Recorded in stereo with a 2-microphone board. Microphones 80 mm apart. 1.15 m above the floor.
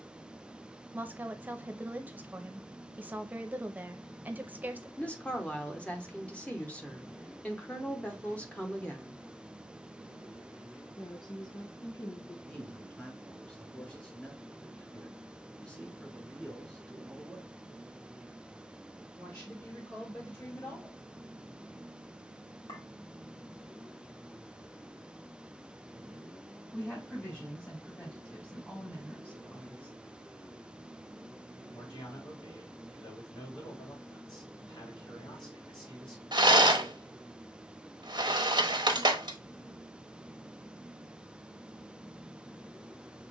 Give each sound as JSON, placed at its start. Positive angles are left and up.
{"t": 0.9, "sound": "a woman speaking", "side_deg": -20, "distance_m": 0.7}
{"t": 5.0, "sound": "a woman speaking", "side_deg": 15, "distance_m": 1.0}
{"t": 11.0, "sound": "a woman speaking", "side_deg": 60, "distance_m": 1.0}
{"t": 12.5, "sound": "a man speaking", "side_deg": 20, "distance_m": 2.5}
{"t": 19.2, "sound": "a woman speaking", "side_deg": 40, "distance_m": 1.8}
{"t": 22.7, "sound": "a clink", "side_deg": 85, "distance_m": 1.8}
{"t": 26.7, "sound": "a woman speaking", "side_deg": 30, "distance_m": 3.0}
{"t": 31.7, "sound": "a man speaking", "side_deg": 75, "distance_m": 3.0}
{"t": 36.3, "sound": "a rattle", "side_deg": -65, "distance_m": 0.8}